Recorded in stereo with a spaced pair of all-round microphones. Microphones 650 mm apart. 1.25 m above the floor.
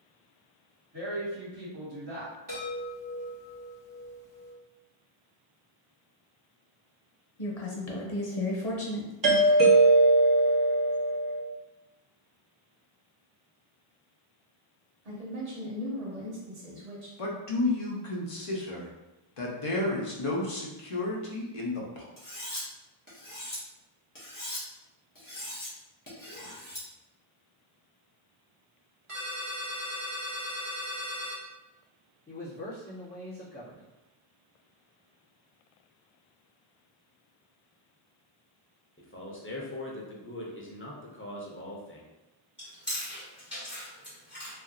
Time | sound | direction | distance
0.9 | a woman speaking | 40° right (ahead or behind) | 1.8 m
2.5 | a chime | 30° right (ahead or behind) | 1.8 m
7.4 | a woman speaking | 70° left (ahead or behind) | 0.9 m
9.2 | a doorbell | 35° right (ahead or behind) | 0.7 m
15.1 | a woman speaking | 65° right (ahead or behind) | 1.1 m
17.2 | a man speaking | 55° left (ahead or behind) | 0.7 m
22.2 | cutlery clinking | 30° left (ahead or behind) | 0.9 m
29.1 | a ringtone | 50° right (ahead or behind) | 1.0 m
32.3 | a man speaking | 15° left (ahead or behind) | 1.6 m
39.0 | a man speaking | 20° left (ahead or behind) | 0.6 m
42.6 | chewing | 15° left (ahead or behind) | 2.0 m